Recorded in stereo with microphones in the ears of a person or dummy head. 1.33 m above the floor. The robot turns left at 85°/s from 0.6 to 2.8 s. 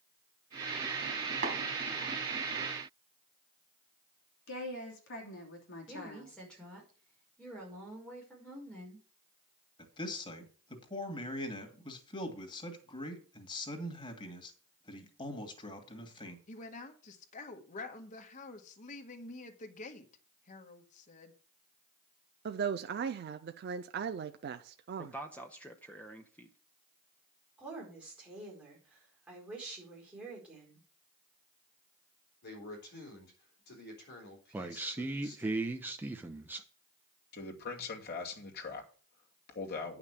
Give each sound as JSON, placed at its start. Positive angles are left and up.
{"t": 1.4, "sound": "tapping", "side_deg": -55, "distance_m": 3.5}
{"t": 4.5, "sound": "a woman speaking", "side_deg": 70, "distance_m": 3.0}
{"t": 5.9, "sound": "a woman speaking", "side_deg": 5, "distance_m": 5.0}
{"t": 9.8, "sound": "a man speaking", "side_deg": 25, "distance_m": 2.5}
{"t": 16.5, "sound": "a woman speaking", "side_deg": 40, "distance_m": 1.5}
{"t": 22.4, "sound": "a woman speaking", "side_deg": -45, "distance_m": 0.6}
{"t": 25.0, "sound": "a man speaking", "side_deg": 5, "distance_m": 0.9}
{"t": 27.6, "sound": "a woman speaking", "side_deg": -5, "distance_m": 4.5}
{"t": 32.4, "sound": "a man speaking", "side_deg": 55, "distance_m": 4.0}
{"t": 34.5, "sound": "a man speaking", "side_deg": -10, "distance_m": 1.1}
{"t": 37.3, "sound": "a man speaking", "side_deg": 50, "distance_m": 2.5}